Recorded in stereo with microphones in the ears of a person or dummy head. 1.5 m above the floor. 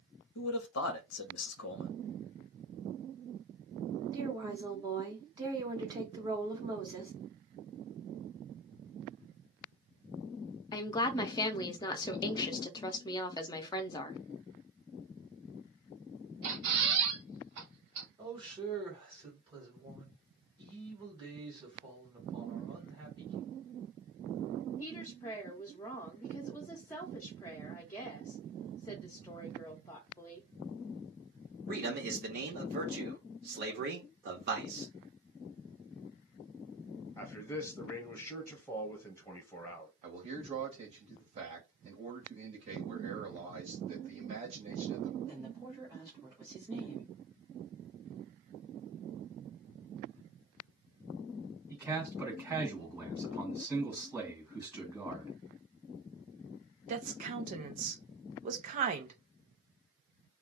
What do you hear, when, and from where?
0.3 s a man speaking: 80° left, 0.8 m
4.1 s a woman speaking: 20° right (ahead or behind), 1.2 m
10.7 s a woman speaking: 20° left (ahead or behind), 0.5 m
16.4 s a squeak: 65° right (ahead or behind), 1.1 m
18.2 s a man speaking: 20° right (ahead or behind), 1.3 m
24.8 s a woman speaking: 15° left (ahead or behind), 0.6 m
31.7 s a man speaking: 50° right (ahead or behind), 1.0 m
37.2 s a man speaking: 15° left (ahead or behind), 0.9 m
40.0 s a man speaking: 35° right (ahead or behind), 1.2 m
45.3 s a woman speaking: 15° right (ahead or behind), 1.1 m
51.7 s a man speaking: 15° right (ahead or behind), 1.6 m
56.9 s a woman speaking: 40° right (ahead or behind), 0.5 m